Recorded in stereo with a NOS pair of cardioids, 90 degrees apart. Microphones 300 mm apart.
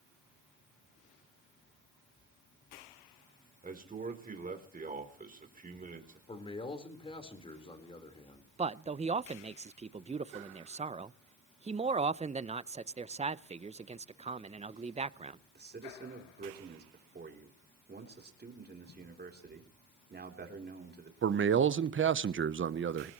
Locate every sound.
3.6 s a man speaking: 25° right, 4 m
6.3 s a man speaking: 15° left, 4.5 m
8.6 s a man speaking: 20° right, 0.7 m
15.6 s a man speaking: 35° right, 3.5 m
21.2 s a man speaking: 45° right, 1.0 m